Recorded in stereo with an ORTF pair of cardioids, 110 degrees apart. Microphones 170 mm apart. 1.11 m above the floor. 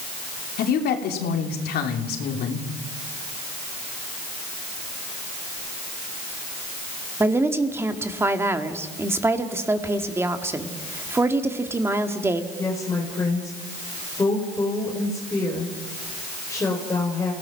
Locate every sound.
0.6 s a woman speaking: 70° left, 3 m
7.2 s a woman speaking: 15° right, 2 m
12.6 s a woman speaking: 20° left, 4.5 m